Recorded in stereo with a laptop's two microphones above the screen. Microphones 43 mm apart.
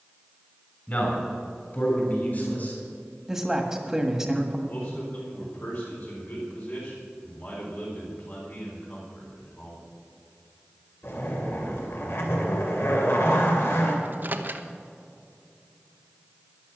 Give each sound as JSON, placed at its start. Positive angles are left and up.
{"t": 0.9, "sound": "a man speaking", "side_deg": 40, "distance_m": 4.5}
{"t": 3.3, "sound": "a man speaking", "side_deg": -10, "distance_m": 1.4}
{"t": 4.7, "sound": "a man speaking", "side_deg": 55, "distance_m": 4.0}
{"t": 11.0, "sound": "a zipper", "side_deg": 70, "distance_m": 2.5}
{"t": 14.1, "sound": "a microwave", "side_deg": -45, "distance_m": 0.9}